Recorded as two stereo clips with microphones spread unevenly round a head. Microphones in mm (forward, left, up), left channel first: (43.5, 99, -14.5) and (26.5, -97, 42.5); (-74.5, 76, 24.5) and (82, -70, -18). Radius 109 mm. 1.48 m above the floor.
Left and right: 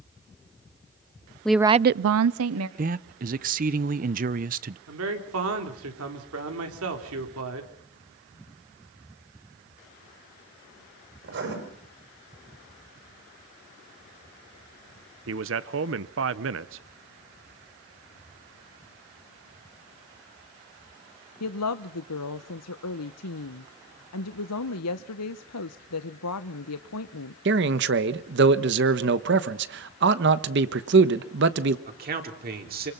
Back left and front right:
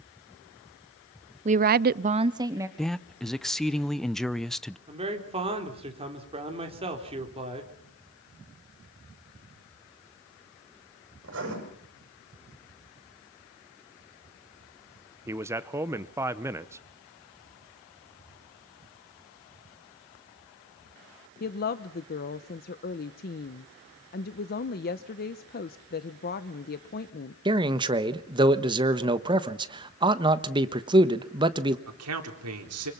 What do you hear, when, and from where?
1.4 s a woman speaking: 5° left, 0.7 m; by 2.7 s 120° right, 1.2 m
2.8 s a man speaking: 140° right, 0.6 m
4.9 s a man speaking: 110° right, 3.5 m
11.2 s writing: 75° right, 7.5 m
15.3 s a man speaking: 120° right, 0.8 m
21.4 s a woman speaking: 100° left, 0.8 m
27.4 s a man speaking: 115° right, 1.1 m
31.9 s a man speaking: 60° right, 3.5 m